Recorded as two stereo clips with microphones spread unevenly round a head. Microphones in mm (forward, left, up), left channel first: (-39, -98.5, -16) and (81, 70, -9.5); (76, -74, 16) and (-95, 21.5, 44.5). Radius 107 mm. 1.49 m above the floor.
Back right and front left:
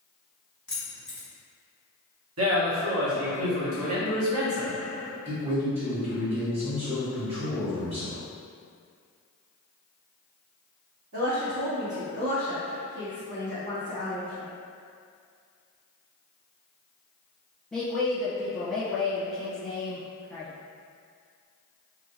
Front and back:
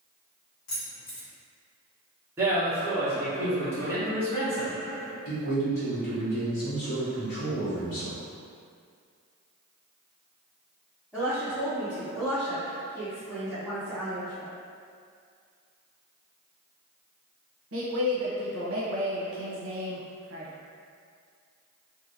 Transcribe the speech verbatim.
He waited till he could regain some sort of control over himself. Make way, good people, make way in the king's name, cried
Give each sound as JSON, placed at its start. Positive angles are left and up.
{"t": 0.7, "sound": "keys jangling", "azimuth_deg": -40, "distance_m": 1.5}
{"t": 2.4, "sound": "a man speaking", "azimuth_deg": 70, "distance_m": 1.1}
{"t": 5.2, "sound": "a man speaking", "azimuth_deg": -15, "distance_m": 1.4}
{"t": 11.1, "sound": "a woman speaking", "azimuth_deg": 60, "distance_m": 1.8}
{"t": 17.7, "sound": "a woman speaking", "azimuth_deg": 145, "distance_m": 0.8}